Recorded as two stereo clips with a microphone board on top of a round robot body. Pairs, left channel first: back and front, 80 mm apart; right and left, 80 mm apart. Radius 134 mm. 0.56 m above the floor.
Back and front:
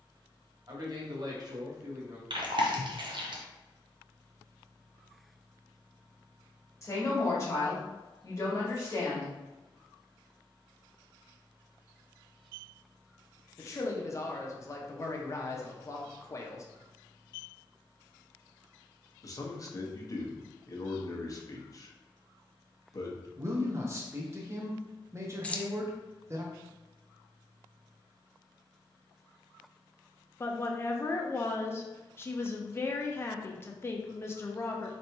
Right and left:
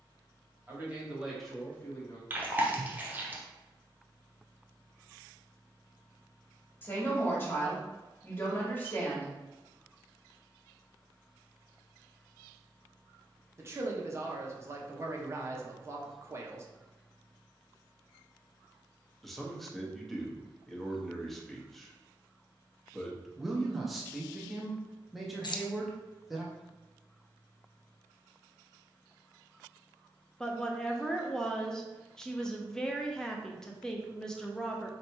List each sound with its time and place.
0.7 s a man speaking: 30° left, 2 m; by 2.2 s 55° right, 1.6 m
2.3 s chewing: 20° left, 0.7 m
6.8 s a woman speaking: 145° right, 1.7 m
13.6 s a man speaking: 140° left, 1.0 m
19.2 s a man speaking: 175° right, 1.2 m
23.4 s a man speaking: straight ahead, 0.9 m
25.4 s keys jangling: 105° right, 0.5 m
30.4 s a woman speaking: 165° right, 0.7 m